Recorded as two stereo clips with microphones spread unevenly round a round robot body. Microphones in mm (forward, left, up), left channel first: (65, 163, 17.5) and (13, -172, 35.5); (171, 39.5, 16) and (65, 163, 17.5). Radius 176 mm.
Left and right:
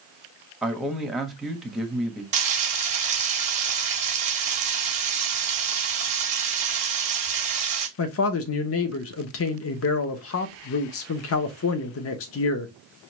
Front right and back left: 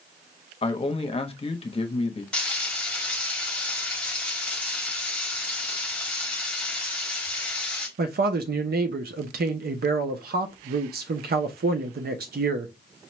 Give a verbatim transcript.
I only ask you to give me the My father's near neighbors obtained a barrel of hop roots from California the next year.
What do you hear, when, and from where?
0.6 s a man speaking: 5° right, 1.0 m
2.3 s frying: 130° right, 0.7 m
8.0 s a woman speaking: 125° left, 0.5 m